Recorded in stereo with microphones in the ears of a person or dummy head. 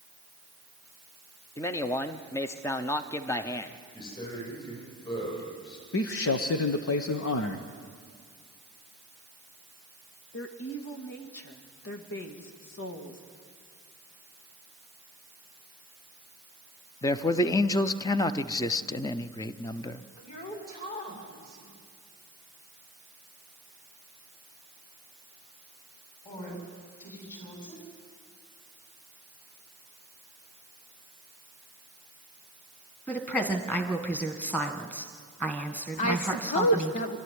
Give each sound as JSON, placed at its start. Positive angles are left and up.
{"t": 1.6, "sound": "a man speaking", "side_deg": 20, "distance_m": 0.7}
{"t": 3.9, "sound": "a man speaking", "side_deg": 30, "distance_m": 10.0}
{"t": 5.9, "sound": "a man speaking", "side_deg": 75, "distance_m": 1.0}
{"t": 10.3, "sound": "a woman speaking", "side_deg": 80, "distance_m": 2.0}
{"t": 17.0, "sound": "a man speaking", "side_deg": 25, "distance_m": 0.7}
{"t": 20.2, "sound": "a woman speaking", "side_deg": 35, "distance_m": 6.5}
{"t": 26.2, "sound": "a woman speaking", "side_deg": 40, "distance_m": 7.0}
{"t": 33.1, "sound": "a woman speaking", "side_deg": 15, "distance_m": 1.8}
{"t": 36.0, "sound": "a woman speaking", "side_deg": 30, "distance_m": 1.5}